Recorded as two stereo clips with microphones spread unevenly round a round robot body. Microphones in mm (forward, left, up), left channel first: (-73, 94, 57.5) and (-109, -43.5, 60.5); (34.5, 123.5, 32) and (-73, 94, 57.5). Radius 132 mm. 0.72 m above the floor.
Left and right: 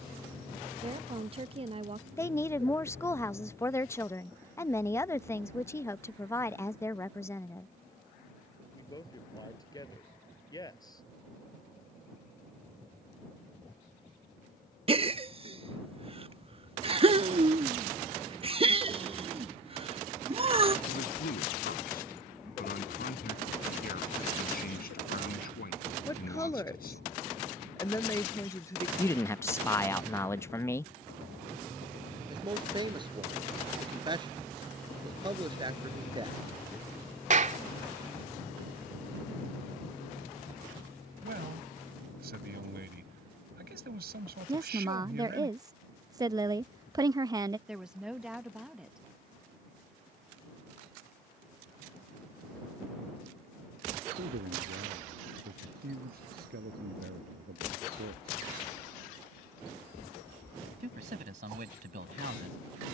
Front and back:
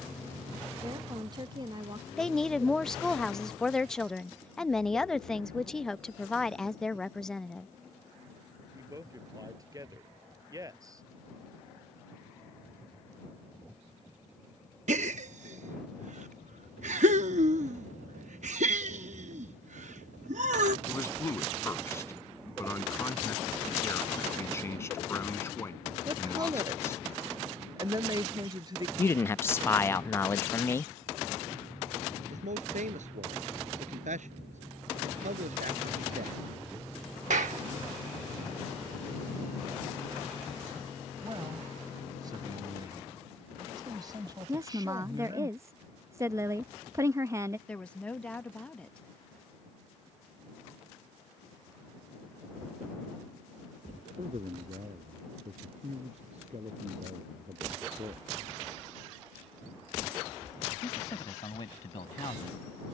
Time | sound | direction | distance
0.8 | a woman speaking | 115° right | ?
2.2 | a woman speaking | 50° left | ?
8.7 | a man speaking | 140° left | ?
14.9 | a gasp | 155° right | ?
20.9 | a man speaking | 80° left | ?
26.1 | a woman speaking | 145° left | ?
29.0 | a man speaking | 20° left | ?
32.3 | a man speaking | 165° right | ?
37.3 | a clap | 135° right | ?
41.2 | a man speaking | 95° right | ?
44.5 | a woman speaking | 105° right | ?
47.7 | a woman speaking | 20° right | ?
54.2 | a man speaking | 105° right | ?
60.8 | a man speaking | 55° right | ?